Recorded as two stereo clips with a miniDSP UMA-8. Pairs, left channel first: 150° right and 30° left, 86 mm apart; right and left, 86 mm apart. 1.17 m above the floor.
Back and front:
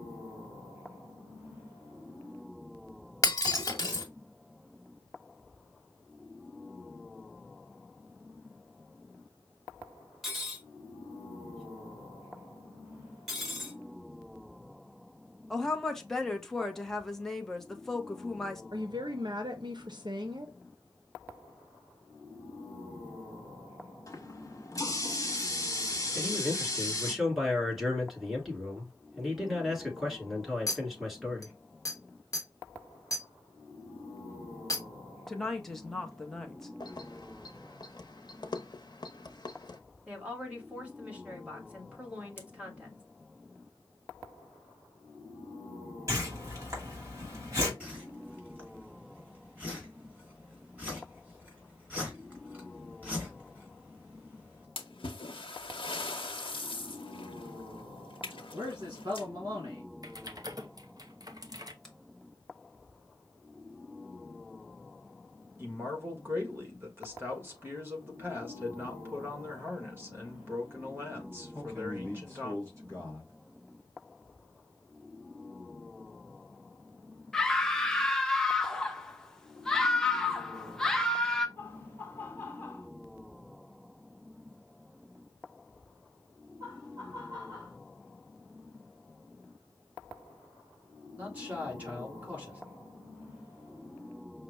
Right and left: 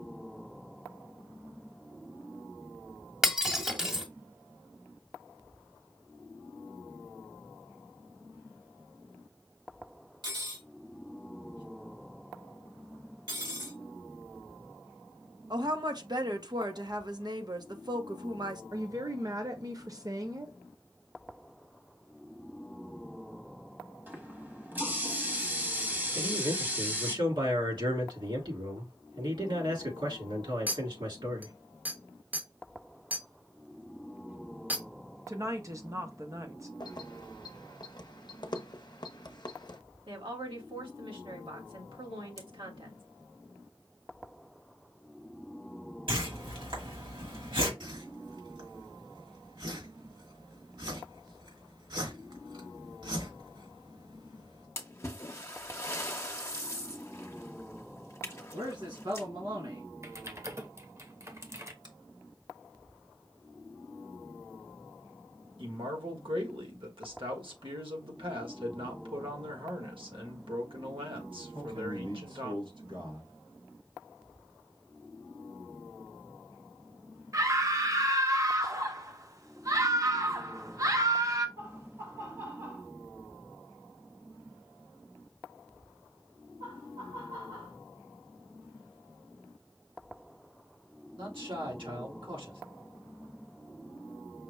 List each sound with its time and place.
3.2 s breaking glass: 175° left, 1.3 m
10.2 s cutlery clinking: 120° left, 1.6 m
15.5 s a woman speaking: 125° left, 0.8 m
18.7 s a woman speaking: 50° left, 0.6 m
24.1 s a running tap: 155° left, 1.2 m
26.1 s a man speaking: 115° left, 2.5 m
30.7 s a clink: 160° left, 0.9 m
35.3 s a woman speaking: 125° left, 0.8 m
36.8 s keys jangling: 120° right, 0.7 m
40.1 s a woman speaking: 105° left, 1.6 m
42.4 s a pop: 140° left, 1.0 m
46.1 s a whoosh: 85° left, 2.0 m
47.8 s a whoosh: 100° left, 2.5 m
54.8 s a splash: 150° right, 0.9 m
58.5 s a man speaking: 70° left, 1.7 m
60.0 s typing on a keyboard: 50° left, 0.7 m
61.8 s a finger snap: 125° left, 1.1 m
65.6 s a man speaking: 90° left, 1.4 m
71.5 s a man speaking: 85° left, 3.5 m
77.3 s a scream: 125° left, 0.6 m
81.6 s laughter: 145° left, 1.2 m
86.6 s laughter: 85° left, 2.5 m
91.2 s a man speaking: 100° left, 2 m